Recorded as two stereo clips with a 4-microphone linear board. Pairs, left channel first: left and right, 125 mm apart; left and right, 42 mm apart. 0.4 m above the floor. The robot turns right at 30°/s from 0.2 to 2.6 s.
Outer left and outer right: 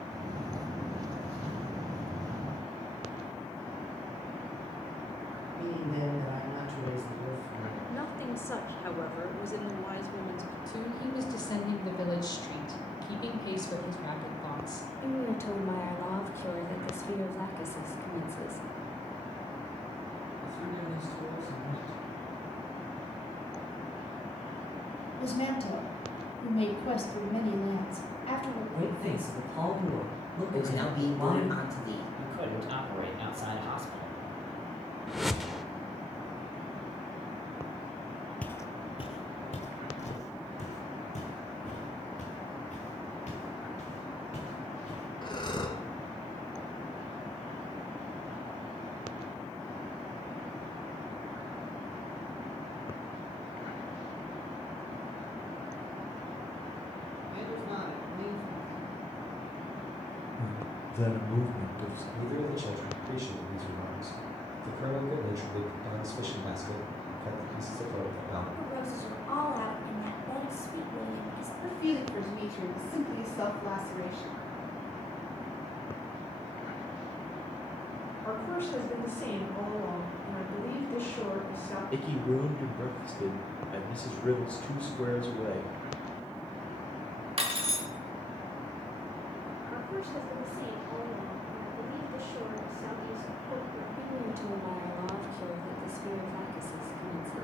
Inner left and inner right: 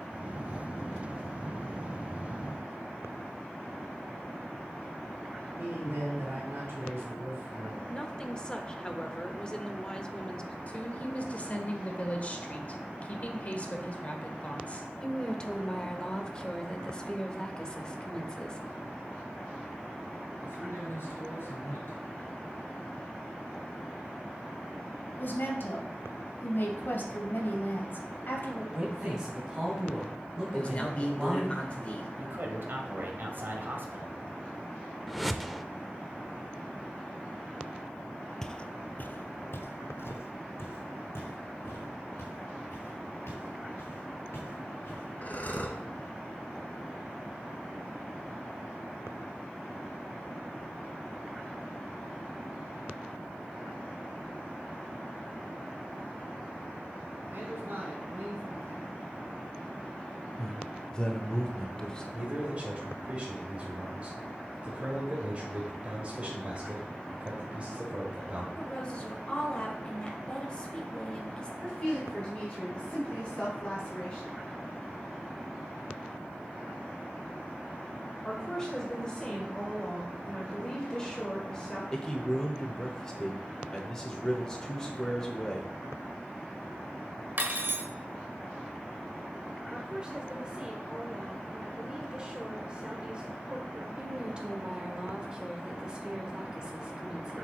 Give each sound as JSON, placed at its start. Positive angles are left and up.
{"t": 5.5, "sound": "a man speaking", "side_deg": -65, "distance_m": 3.0}
{"t": 7.9, "sound": "a woman speaking", "side_deg": 20, "distance_m": 0.8}
{"t": 10.7, "sound": "a woman speaking", "side_deg": 35, "distance_m": 1.3}
{"t": 15.0, "sound": "a woman speaking", "side_deg": 20, "distance_m": 0.9}
{"t": 20.4, "sound": "a man speaking", "side_deg": 65, "distance_m": 5.0}
{"t": 25.2, "sound": "a woman speaking", "side_deg": 55, "distance_m": 2.0}
{"t": 28.7, "sound": "a man speaking", "side_deg": -15, "distance_m": 2.5}
{"t": 30.5, "sound": "a man speaking", "side_deg": 30, "distance_m": 1.6}
{"t": 32.2, "sound": "a man speaking", "side_deg": -55, "distance_m": 1.8}
{"t": 35.1, "sound": "a whoosh", "side_deg": 0, "distance_m": 0.5}
{"t": 38.4, "sound": "footsteps", "side_deg": 10, "distance_m": 0.5}
{"t": 45.2, "sound": "breathing", "side_deg": 40, "distance_m": 1.0}
{"t": 57.3, "sound": "a man speaking", "side_deg": -55, "distance_m": 3.0}
{"t": 60.4, "sound": "a man speaking", "side_deg": 20, "distance_m": 0.8}
{"t": 62.1, "sound": "a man speaking", "side_deg": -30, "distance_m": 1.6}
{"t": 68.6, "sound": "a woman speaking", "side_deg": 25, "distance_m": 1.9}
{"t": 71.6, "sound": "a woman speaking", "side_deg": 25, "distance_m": 4.0}
{"t": 78.2, "sound": "a woman speaking", "side_deg": 20, "distance_m": 1.7}
{"t": 81.9, "sound": "a man speaking", "side_deg": 10, "distance_m": 0.9}
{"t": 87.4, "sound": "cutlery clinking", "side_deg": -50, "distance_m": 0.9}
{"t": 89.7, "sound": "a woman speaking", "side_deg": -25, "distance_m": 0.9}
{"t": 94.0, "sound": "a woman speaking", "side_deg": -20, "distance_m": 1.4}